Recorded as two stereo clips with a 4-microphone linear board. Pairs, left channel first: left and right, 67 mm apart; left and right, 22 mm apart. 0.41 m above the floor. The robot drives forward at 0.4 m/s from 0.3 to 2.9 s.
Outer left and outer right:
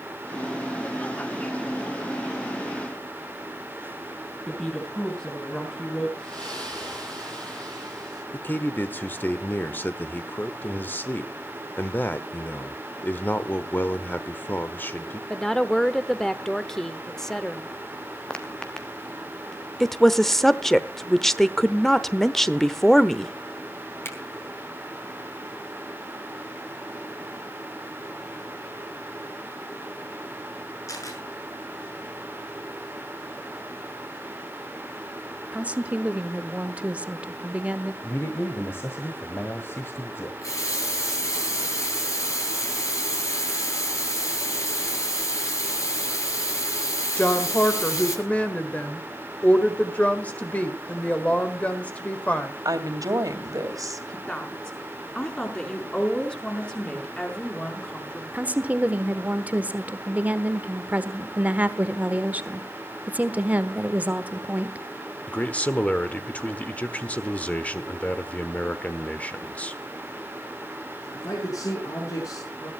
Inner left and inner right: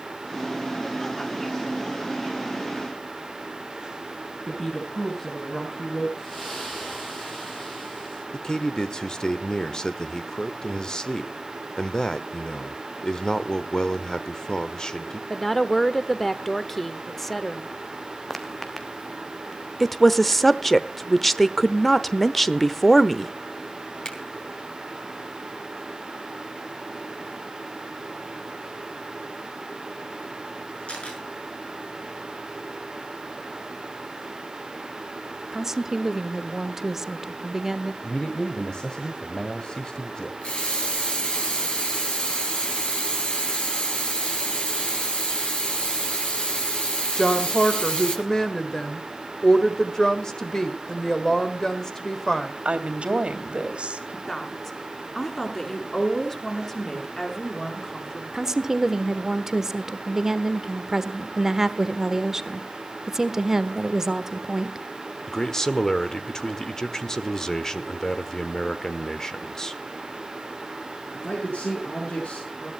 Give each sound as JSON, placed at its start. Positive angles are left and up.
{"t": 4.5, "sound": "a woman speaking", "side_deg": 10, "distance_m": 4.5}
{"t": 6.2, "sound": "a splash", "side_deg": 15, "distance_m": 9.0}
{"t": 8.3, "sound": "a man speaking", "side_deg": 30, "distance_m": 0.9}
{"t": 15.3, "sound": "a woman speaking", "side_deg": 10, "distance_m": 0.9}
{"t": 18.3, "sound": "footsteps", "side_deg": 15, "distance_m": 1.1}
{"t": 19.8, "sound": "a woman speaking", "side_deg": 5, "distance_m": 0.9}
{"t": 24.1, "sound": "a finger snap", "side_deg": 40, "distance_m": 3.5}
{"t": 30.9, "sound": "a camera shutter", "side_deg": 55, "distance_m": 7.5}
{"t": 35.5, "sound": "a woman speaking", "side_deg": -20, "distance_m": 0.9}
{"t": 38.0, "sound": "a man speaking", "side_deg": 35, "distance_m": 1.7}
{"t": 40.4, "sound": "a running tap", "side_deg": 50, "distance_m": 4.5}
{"t": 47.2, "sound": "a woman speaking", "side_deg": 20, "distance_m": 1.8}
{"t": 52.6, "sound": "a woman speaking", "side_deg": -60, "distance_m": 2.5}
{"t": 54.3, "sound": "a woman speaking", "side_deg": 15, "distance_m": 4.5}
{"t": 58.3, "sound": "a woman speaking", "side_deg": -25, "distance_m": 1.2}
{"t": 65.3, "sound": "a man speaking", "side_deg": 20, "distance_m": 1.1}
{"t": 71.1, "sound": "a man speaking", "side_deg": 65, "distance_m": 5.5}